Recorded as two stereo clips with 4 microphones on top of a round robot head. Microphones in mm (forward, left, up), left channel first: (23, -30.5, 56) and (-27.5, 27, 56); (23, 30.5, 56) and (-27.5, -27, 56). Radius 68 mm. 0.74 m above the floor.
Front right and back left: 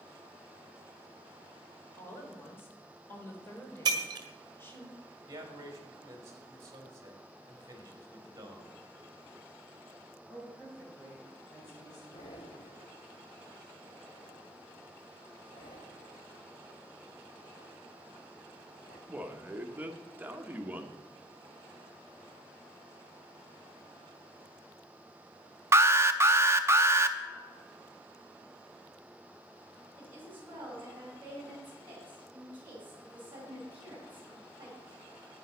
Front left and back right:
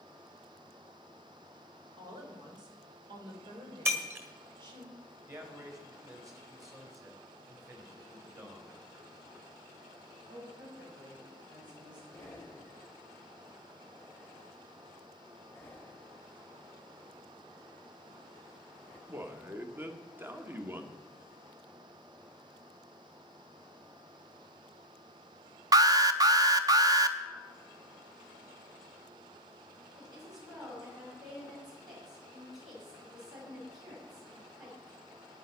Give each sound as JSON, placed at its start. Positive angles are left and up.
{"t": 2.0, "sound": "a woman speaking", "azimuth_deg": -110, "distance_m": 3.0}
{"t": 3.9, "sound": "breaking glass", "azimuth_deg": 170, "distance_m": 1.5}
{"t": 5.3, "sound": "a man speaking", "azimuth_deg": 180, "distance_m": 3.0}
{"t": 10.3, "sound": "a woman speaking", "azimuth_deg": -130, "distance_m": 4.5}
{"t": 12.1, "sound": "breathing", "azimuth_deg": -20, "distance_m": 1.1}
{"t": 19.1, "sound": "a man speaking", "azimuth_deg": -175, "distance_m": 1.1}
{"t": 25.7, "sound": "an alarm", "azimuth_deg": -170, "distance_m": 0.7}
{"t": 30.0, "sound": "a woman speaking", "azimuth_deg": -160, "distance_m": 5.0}